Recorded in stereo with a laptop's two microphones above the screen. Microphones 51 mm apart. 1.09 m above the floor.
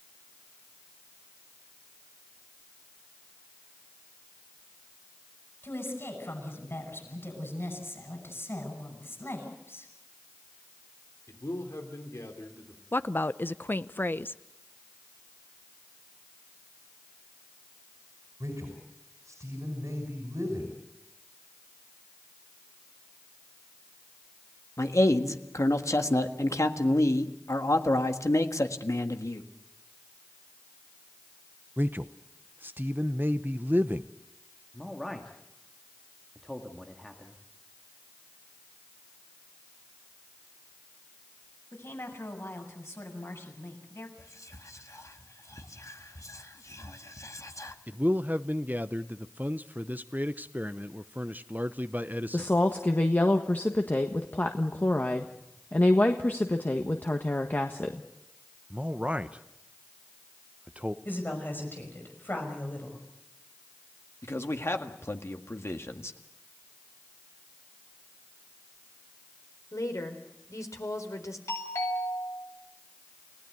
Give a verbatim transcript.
To escape from his embarrassment, it was necessary to sell one of the slaves. It will have been gathered that the walkabout is a quaint phrase. Rachel, Stephen may be living. My aides, Colonel Chestnut and Captain Lee, are authorized to make such demand of you. Rachel, Stephen may be living. I'm all right. I told them what had happened. We came after a while to a sort of marshy lake. There... It will have been gathered that the funds for this great experiment were furnished largely by Edison. The salts give a yellow precipitate with platinum chloride and a white precipitate with tartaric acid. I'm all right. I told... Isabel hesitated, frowning a little. Because we haven't plenty of provisions. Later, these tolls were dis...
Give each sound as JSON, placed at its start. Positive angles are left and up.
{"t": 5.6, "sound": "a woman speaking", "side_deg": 55, "distance_m": 9.5}
{"t": 11.3, "sound": "a man speaking", "side_deg": 70, "distance_m": 3.5}
{"t": 12.9, "sound": "a woman speaking", "side_deg": 40, "distance_m": 0.7}
{"t": 18.4, "sound": "a man speaking", "side_deg": -85, "distance_m": 6.0}
{"t": 24.8, "sound": "a man speaking", "side_deg": 75, "distance_m": 1.6}
{"t": 31.8, "sound": "a man speaking", "side_deg": -40, "distance_m": 0.7}
{"t": 34.7, "sound": "a man speaking", "side_deg": 5, "distance_m": 1.6}
{"t": 41.7, "sound": "a woman speaking", "side_deg": 60, "distance_m": 6.5}
{"t": 44.2, "sound": "whispering", "side_deg": 80, "distance_m": 1.8}
{"t": 47.9, "sound": "a man speaking", "side_deg": -35, "distance_m": 0.6}
{"t": 52.3, "sound": "a woman speaking", "side_deg": 35, "distance_m": 1.4}
{"t": 58.7, "sound": "a man speaking", "side_deg": -25, "distance_m": 0.6}
{"t": 61.0, "sound": "a woman speaking", "side_deg": 40, "distance_m": 5.5}
{"t": 64.2, "sound": "a man speaking", "side_deg": 55, "distance_m": 1.9}
{"t": 69.7, "sound": "a woman speaking", "side_deg": 80, "distance_m": 4.0}
{"t": 71.5, "sound": "a doorbell", "side_deg": 70, "distance_m": 8.5}